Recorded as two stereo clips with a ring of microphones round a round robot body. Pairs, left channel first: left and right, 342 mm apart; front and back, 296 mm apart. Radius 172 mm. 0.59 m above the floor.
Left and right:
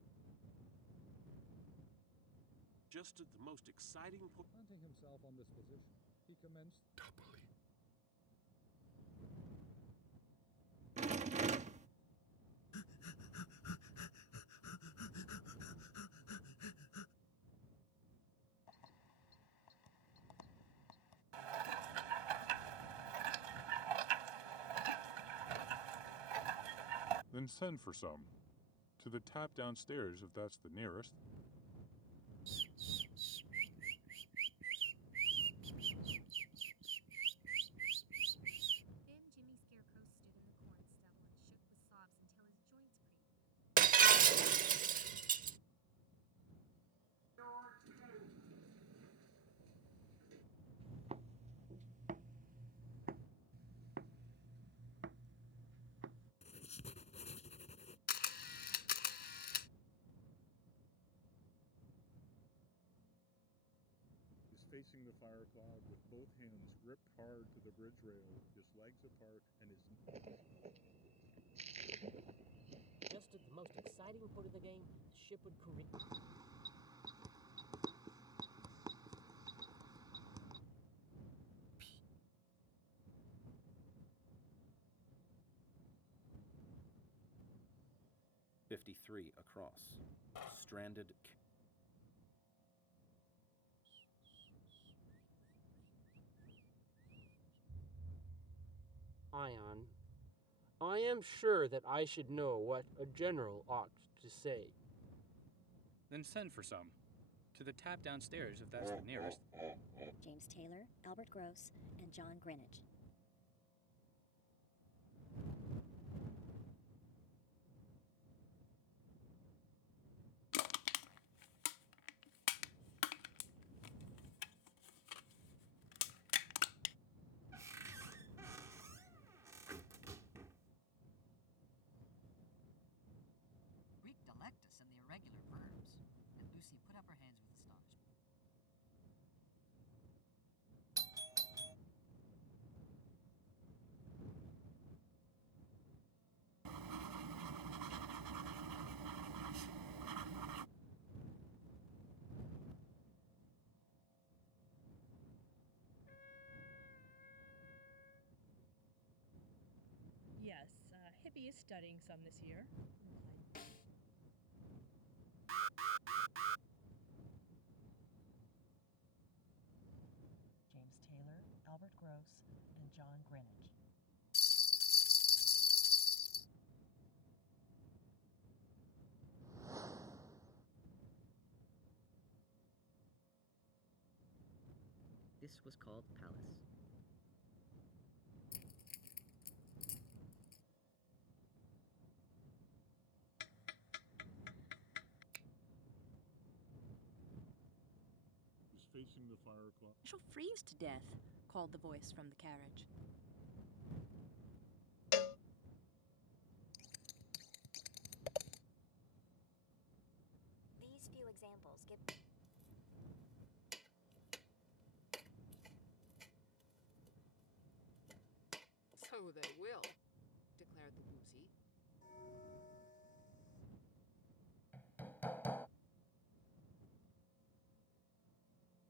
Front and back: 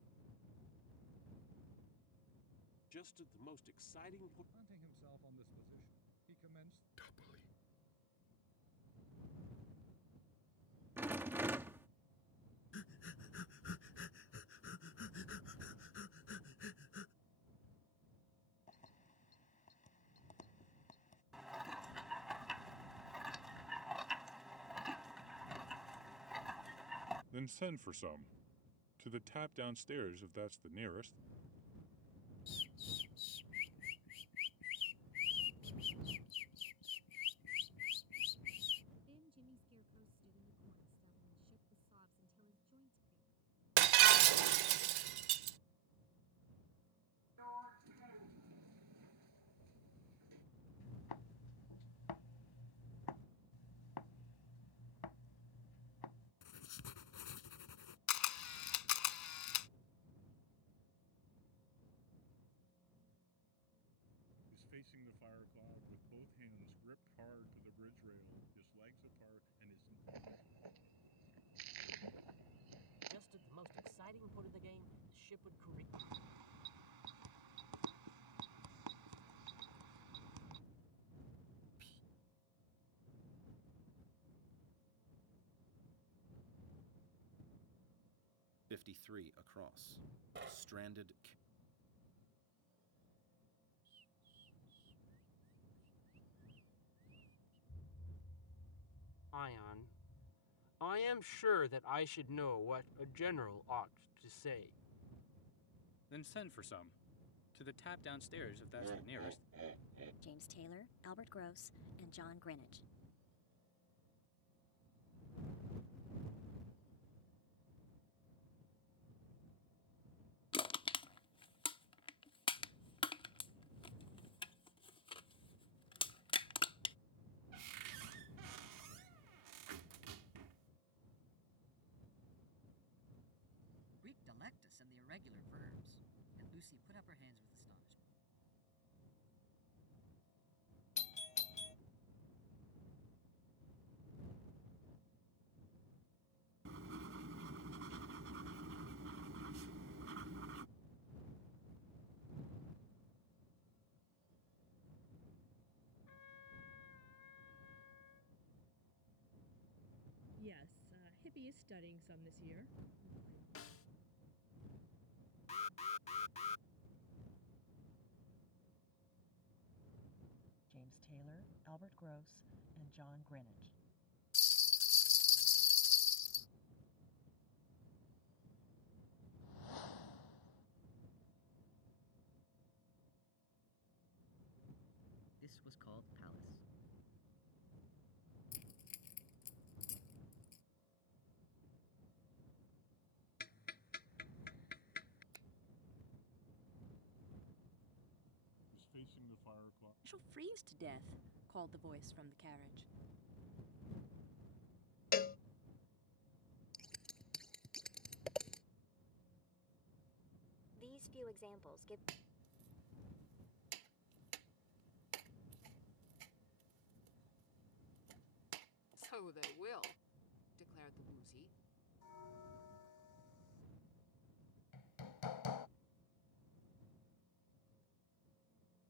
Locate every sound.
2.9 s a man speaking: 55° right
4.5 s a man speaking: 170° left
7.0 s whispering: 50° right
11.0 s a rattle: 110° right
12.7 s breathing: 45° left
18.7 s keys jangling: 65° left
21.3 s dishes clattering: 90° right
27.3 s a man speaking: 155° left
32.5 s a bird: 35° right
39.1 s a woman speaking: 105° right
43.8 s breaking glass: 160° right
47.4 s a sliding door: 140° right
50.8 s footsteps: 15° right; by 56.3 s 30° right
56.4 s writing: 20° left
58.1 s a camera shutter: 25° left
64.5 s a man speaking: 170° left
70.1 s a splash: 160° right
73.1 s a man speaking: 165° right
75.9 s keys jangling: 170° right
81.8 s whispering: 135° right
88.7 s a man speaking: 175° left
90.3 s knocking: 130° left
93.8 s a bird: 150° right
97.7 s an explosion: 55° right
99.3 s a man speaking: 15° right
106.1 s a man speaking: 40° right
108.8 s laughter: 170° right
110.2 s a woman speaking: 25° left
120.5 s crushing: 70° left
127.5 s a cupboard door: 170° right
134.0 s a man speaking: 130° left
141.0 s a doorbell: 25° right
146.7 s writing: 125° right
156.1 s a trumpet: 20° left
160.4 s a woman speaking: 115° right
163.6 s a snare drum: 30° left
165.5 s an alarm: 60° right
170.7 s a woman speaking: 85° left
174.3 s a bell: 30° left
179.4 s a whoosh: 10° right
185.4 s a man speaking: straight ahead
188.5 s keys jangling: 25° left
193.4 s ticking: 60° left
195.3 s a finger snap: 105° right
198.7 s a man speaking: 35° right
200.0 s a woman speaking: 135° right
205.1 s a cowbell: 65° left
206.7 s scissors: 90° left
210.8 s a woman speaking: 85° left
212.1 s chopping: straight behind
219.0 s a woman speaking: 35° left
222.0 s a bell: 20° left
224.7 s hammering: 5° left